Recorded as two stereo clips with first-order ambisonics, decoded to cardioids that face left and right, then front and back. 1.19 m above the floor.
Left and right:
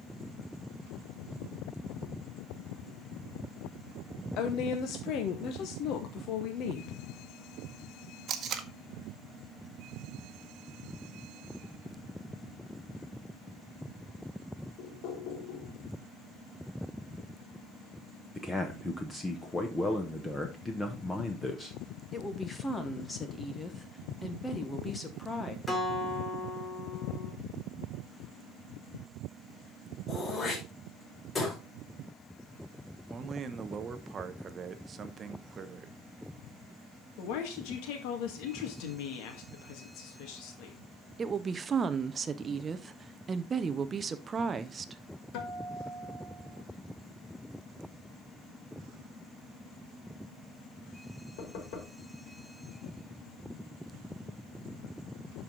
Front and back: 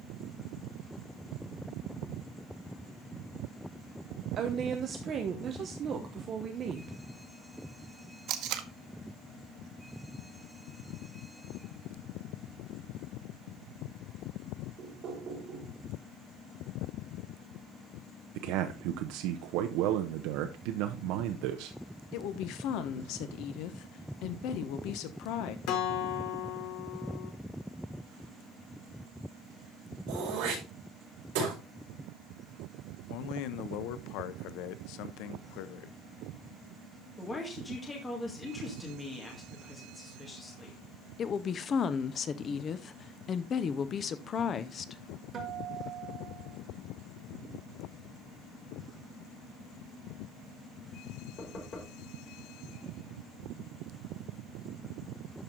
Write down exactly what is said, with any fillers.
Only in the spring. Let us look before we leap. The cat, who could see quite well in the dark, did not mind this. It will be fun, said Edith, and Betty will be surprised. Only in the lower part of it, something quivered. Well, why should you take all this interest in me? Asked the peasant suspiciously. It will be fun, said Edith, and Betty will be surprised.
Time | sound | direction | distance
4.4 | a woman speaking | 125° left | 0.9 m
8.3 | tape being pulled | 145° right | 1.0 m
14.8 | knocking | 125° left | 3 m
18.4 | a man speaking | 170° left | 0.8 m
22.1 | a woman speaking | 10° left | 1.1 m
25.7 | a guitar | 10° left | 1.4 m
30.1 | throat clearing | 160° left | 5 m
33.1 | a man speaking | 25° right | 0.8 m
37.2 | a woman speaking | 80° left | 1.9 m
41.2 | a woman speaking | 40° right | 0.5 m
45.3 | a guitar | 120° left | 2 m
51.4 | knocking | 60° left | 2.5 m